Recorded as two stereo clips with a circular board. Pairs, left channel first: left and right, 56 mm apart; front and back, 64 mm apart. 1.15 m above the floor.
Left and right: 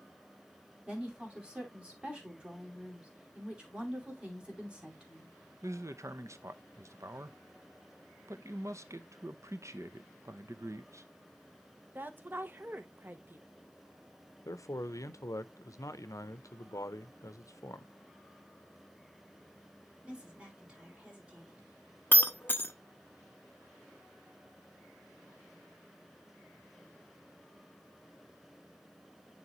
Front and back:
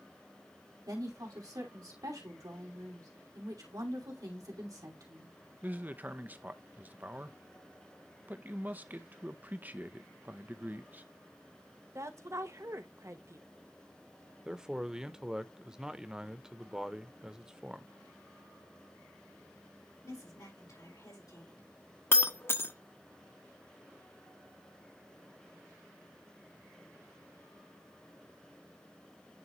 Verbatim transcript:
Then he thought of certain special drawing rooms in which wonderful things had been said to him. This is a charming spot, Mister Bauer, but you must get to appreciate it by degrees. That's what I heard, cried Peter. Therefore, the intellect is not united to the body as its form. Missus McIntyre hesitated.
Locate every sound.
0.9 s a woman speaking: 165° right, 2.5 m
5.6 s a man speaking: 115° right, 0.7 m
11.9 s a woman speaking: 140° right, 0.9 m
14.4 s a man speaking: 100° left, 0.6 m
20.0 s a woman speaking: 20° right, 4 m
22.1 s breaking glass: 45° left, 0.6 m